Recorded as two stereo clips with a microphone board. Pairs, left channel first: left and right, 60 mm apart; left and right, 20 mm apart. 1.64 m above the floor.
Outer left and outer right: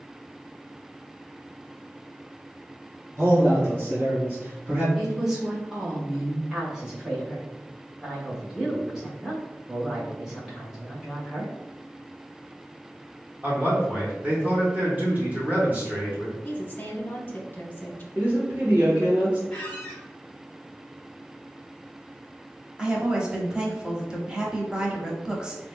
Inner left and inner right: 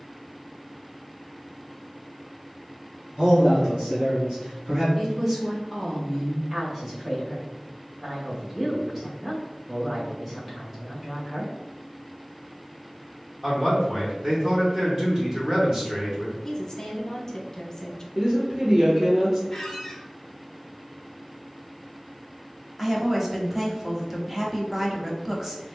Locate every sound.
3.2 s a man speaking: 45° right (ahead or behind), 1.0 m; by 4.9 s 30° right (ahead or behind), 1.9 m
5.0 s a woman speaking: 5° right (ahead or behind), 0.8 m
6.5 s a woman speaking: 10° right (ahead or behind), 1.7 m
13.4 s a man speaking: 30° right (ahead or behind), 1.8 m
16.4 s a woman speaking: 30° left (ahead or behind), 0.8 m
18.1 s a woman speaking: 25° right (ahead or behind), 2.0 m
19.5 s a squeak: 15° left (ahead or behind), 0.9 m
22.8 s a woman speaking: 15° right (ahead or behind), 0.8 m